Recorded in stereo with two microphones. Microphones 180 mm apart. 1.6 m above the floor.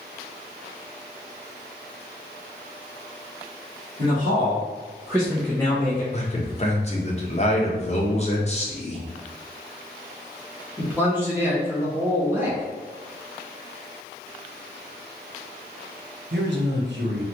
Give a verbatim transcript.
In the hall, Crispin could now make it. I can fancy the delight of those at sea. He plunged it in from the whole leg. Here is another curious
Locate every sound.
4.0 s a man speaking: 50° right (ahead or behind), 1.5 m; by 6.0 s 50° left (ahead or behind), 0.7 m
6.1 s a man speaking: 40° left (ahead or behind), 0.8 m
10.8 s a man speaking: 10° right (ahead or behind), 1.1 m
16.3 s a man speaking: 75° right (ahead or behind), 0.8 m